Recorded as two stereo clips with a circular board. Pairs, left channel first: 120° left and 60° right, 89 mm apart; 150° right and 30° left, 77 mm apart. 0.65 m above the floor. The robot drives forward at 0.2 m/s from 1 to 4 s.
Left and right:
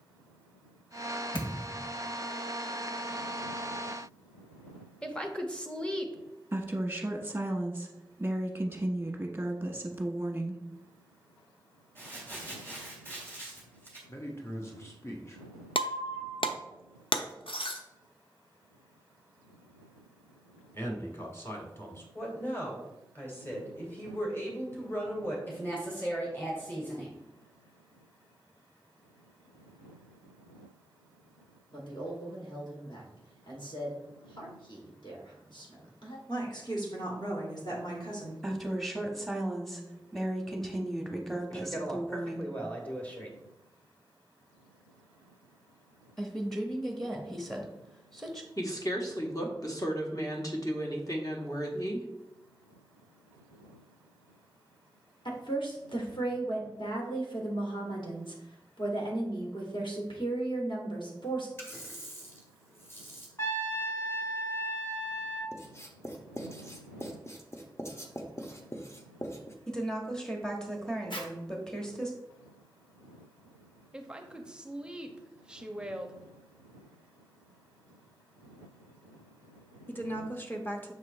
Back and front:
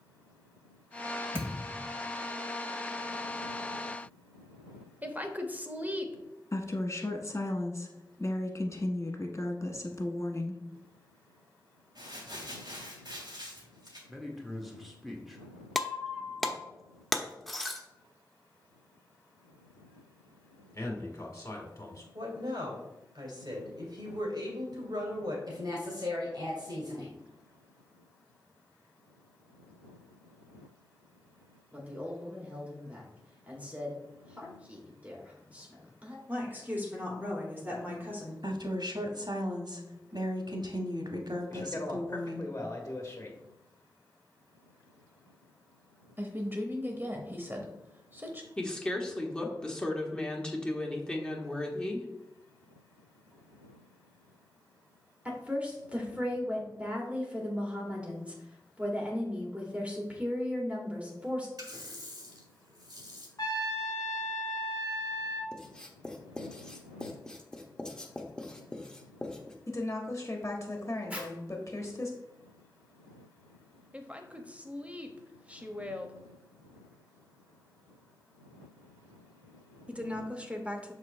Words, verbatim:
If I could sleep. After a short silence, Mary continued regardless of the warning. Many turns of speech. Andy caught sight of Tom's. What now? I said, if he were able to run away. If necessary, add seasoning. But the old woman held him back and said, "Hark ye, dear huntsman." My excuse for not rowing is that my cousin... After a short silence, Mary continued regardless of the warning. Perfectly well, I do assure you. I've been dreaming again, he said. Such... He scarcely looked the sort of man to do anything unworthy. At first, the fray went badly for the Mohammedans, for the enemy, with their superior numbers, forced... He did not go straight back to the clearing room, but pierced his... If I could sleep, she wailed. He did not go straight back to...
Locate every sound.
1.3 s a thud: 90° left, 2 m
5.0 s a woman speaking: 55° left, 0.8 m
6.5 s a woman speaking: 120° right, 1.0 m
11.9 s crumpling: 55° left, 2.5 m
14.1 s a man speaking: 120° left, 0.9 m
15.8 s breaking glass: 125° left, 0.7 m
20.7 s a man speaking: 175° left, 1.9 m
22.1 s a woman speaking: 55° left, 2.5 m
25.5 s a woman speaking: 55° left, 2.5 m
31.7 s a man speaking: 100° left, 2.0 m
36.3 s a woman speaking: 95° left, 2.5 m
38.4 s a woman speaking: 30° left, 1.2 m
41.5 s a man speaking: 175° right, 1.4 m
46.2 s a woman speaking: 35° left, 0.8 m
48.6 s a woman speaking: 135° left, 1.2 m
55.2 s a woman speaking: 105° left, 1.7 m
61.6 s a running tap: 55° left, 1.4 m
63.4 s a trumpet: 175° left, 1.5 m
65.5 s writing: 140° left, 0.8 m
69.7 s a woman speaking: 165° right, 1.3 m
71.1 s a zipper: 105° left, 1.3 m
73.9 s a woman speaking: straight ahead, 0.6 m
79.9 s a woman speaking: 85° left, 0.8 m